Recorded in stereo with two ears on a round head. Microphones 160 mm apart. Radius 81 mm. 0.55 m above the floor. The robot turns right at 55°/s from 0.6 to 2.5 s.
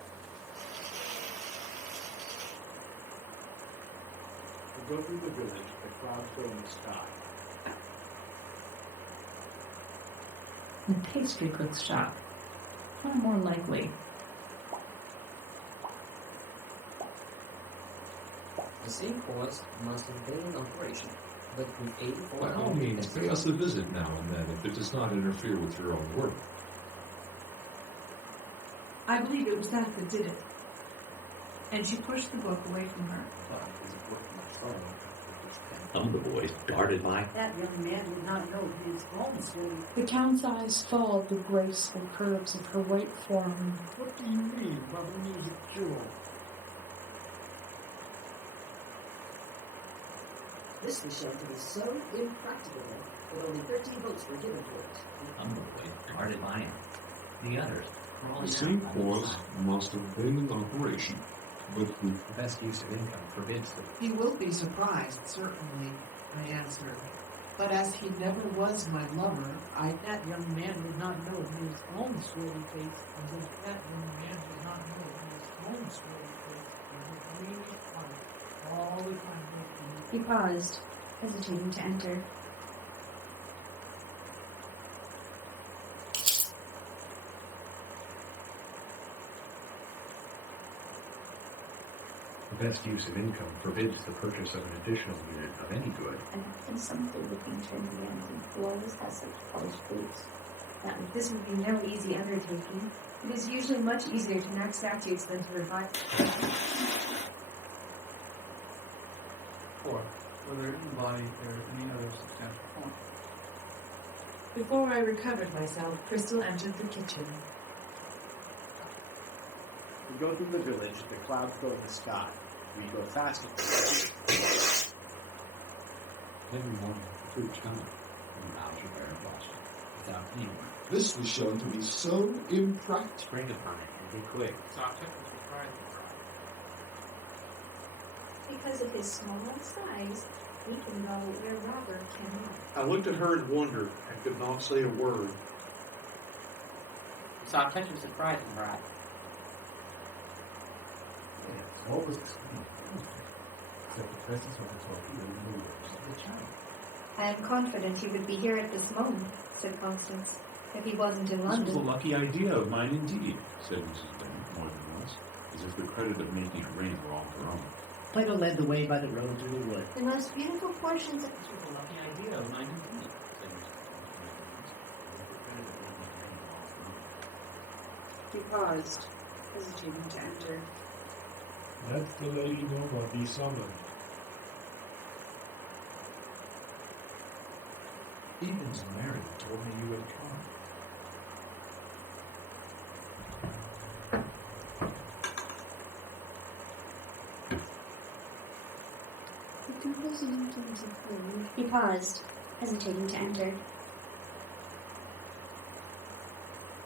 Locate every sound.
4.8 s a man speaking: centre (ahead or behind), 2.5 m
7.7 s tapping: 25° right (ahead or behind), 2 m
10.9 s a woman speaking: 25° right (ahead or behind), 1.0 m
14.7 s a pop: 30° right (ahead or behind), 0.5 m
18.8 s a man speaking: 20° right (ahead or behind), 2 m
22.4 s a man speaking: 5° left (ahead or behind), 2.5 m
29.1 s a woman speaking: 10° right (ahead or behind), 1.5 m
33.4 s a man speaking: 10° right (ahead or behind), 1.6 m
35.9 s a man speaking: 45° left (ahead or behind), 0.8 m
37.3 s a woman speaking: 15° left (ahead or behind), 1.5 m
40.0 s a woman speaking: 25° right (ahead or behind), 0.6 m
44.0 s a man speaking: 10° left (ahead or behind), 0.9 m
50.8 s a man speaking: 25° right (ahead or behind), 2 m
55.4 s a man speaking: 20° left (ahead or behind), 2 m
58.4 s a man speaking: 25° left (ahead or behind), 2 m
62.3 s a man speaking: 20° right (ahead or behind), 0.8 m
64.0 s a woman speaking: 45° right (ahead or behind), 1.6 m
70.0 s a woman speaking: 5° right (ahead or behind), 0.9 m
73.6 s a woman speaking: 35° right (ahead or behind), 1.6 m
80.1 s a woman speaking: 25° right (ahead or behind), 0.8 m
86.1 s crumpling: 30° right (ahead or behind), 1.1 m
92.5 s a man speaking: 10° left (ahead or behind), 1.8 m
96.3 s a woman speaking: 20° right (ahead or behind), 2 m
101.1 s a woman speaking: 15° right (ahead or behind), 1.2 m
105.9 s a splash: 35° left (ahead or behind), 0.7 m
109.8 s a man speaking: 15° right (ahead or behind), 1.4 m
114.5 s a woman speaking: 10° right (ahead or behind), 2 m
120.1 s a man speaking: 20° left (ahead or behind), 0.8 m
123.6 s writing: 20° right (ahead or behind), 1.7 m
126.5 s a man speaking: 30° right (ahead or behind), 1.0 m
130.9 s a man speaking: 5° right (ahead or behind), 1.6 m
133.2 s a man speaking: 25° right (ahead or behind), 0.8 m
134.7 s a man speaking: centre (ahead or behind), 0.8 m
138.5 s a woman speaking: 20° left (ahead or behind), 1.6 m
142.8 s a man speaking: 15° left (ahead or behind), 1.2 m
147.4 s a man speaking: 20° left (ahead or behind), 1.0 m
151.4 s a man speaking: 25° right (ahead or behind), 2.0 m
157.2 s a woman speaking: 15° left (ahead or behind), 1.8 m
161.5 s a man speaking: 25° right (ahead or behind), 0.8 m
168.1 s a man speaking: 10° left (ahead or behind), 0.7 m
169.9 s a woman speaking: 10° left (ahead or behind), 1.7 m
171.4 s a man speaking: 30° left (ahead or behind), 1.7 m
178.3 s a woman speaking: 35° left (ahead or behind), 0.9 m
181.8 s a man speaking: 45° left (ahead or behind), 1.2 m
188.4 s a man speaking: 30° left (ahead or behind), 1.0 m
193.2 s footsteps: 5° left (ahead or behind), 1.4 m; by 195.1 s 20° left (ahead or behind), 3 m
195.2 s a drawer: 65° left (ahead or behind), 0.8 m
199.7 s a woman speaking: 25° left (ahead or behind), 0.9 m
201.6 s a woman speaking: 35° right (ahead or behind), 1.1 m